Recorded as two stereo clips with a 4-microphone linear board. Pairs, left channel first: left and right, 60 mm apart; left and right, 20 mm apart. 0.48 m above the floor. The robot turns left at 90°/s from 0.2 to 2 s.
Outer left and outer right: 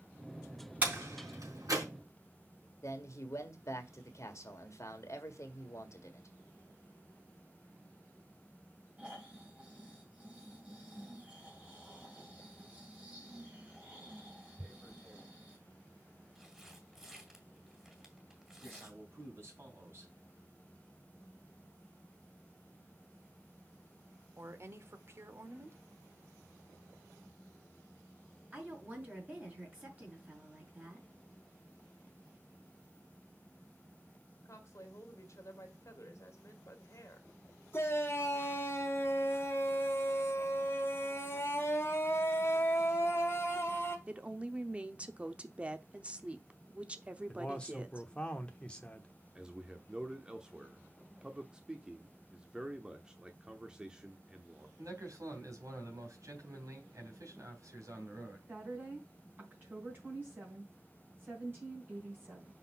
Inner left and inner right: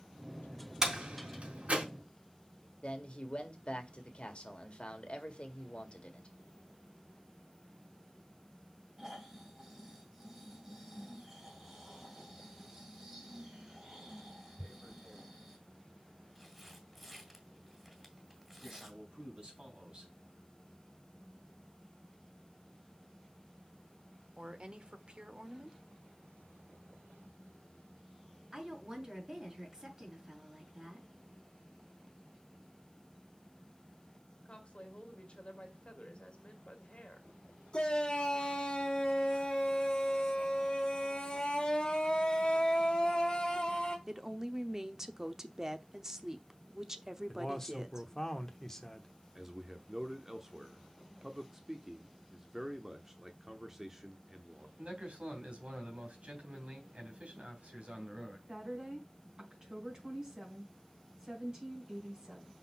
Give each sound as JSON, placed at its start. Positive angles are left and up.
{"t": 0.8, "sound": "a door slam", "side_deg": -25, "distance_m": 4.0}
{"t": 2.8, "sound": "a man speaking", "side_deg": 55, "distance_m": 1.5}
{"t": 9.0, "sound": "snoring", "side_deg": -20, "distance_m": 3.0}
{"t": 14.6, "sound": "tearing paper", "side_deg": -5, "distance_m": 2.0}
{"t": 18.6, "sound": "a man speaking", "side_deg": -45, "distance_m": 3.5}
{"t": 24.4, "sound": "a woman speaking", "side_deg": -45, "distance_m": 1.0}
{"t": 28.5, "sound": "a woman speaking", "side_deg": -30, "distance_m": 4.0}
{"t": 34.5, "sound": "a woman speaking", "side_deg": 55, "distance_m": 2.0}
{"t": 37.7, "sound": "a shout", "side_deg": 40, "distance_m": 1.3}
{"t": 44.1, "sound": "a woman speaking", "side_deg": -20, "distance_m": 0.7}
{"t": 47.3, "sound": "a man speaking", "side_deg": 15, "distance_m": 0.9}
{"t": 49.4, "sound": "a man speaking", "side_deg": -15, "distance_m": 0.8}
{"t": 54.8, "sound": "a man speaking", "side_deg": -65, "distance_m": 2.5}
{"t": 58.5, "sound": "a woman speaking", "side_deg": -35, "distance_m": 3.0}